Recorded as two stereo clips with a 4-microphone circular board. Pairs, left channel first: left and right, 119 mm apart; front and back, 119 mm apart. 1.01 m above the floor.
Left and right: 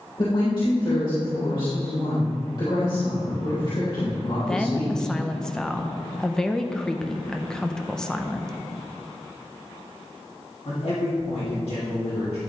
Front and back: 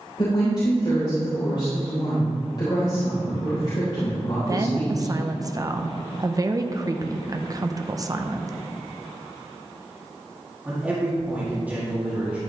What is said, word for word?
But when two-thirds of the horse was won, the grasshopper would have tripped him off his Then feet. a silence fell, a very creepy, uncomfortable silence. On every point in general literature,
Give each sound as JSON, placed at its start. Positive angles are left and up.
{"t": 0.2, "sound": "a woman speaking", "azimuth_deg": 50, "distance_m": 3.0}
{"t": 4.4, "sound": "a woman speaking", "azimuth_deg": 170, "distance_m": 0.6}
{"t": 10.7, "sound": "a man speaking", "azimuth_deg": 105, "distance_m": 2.0}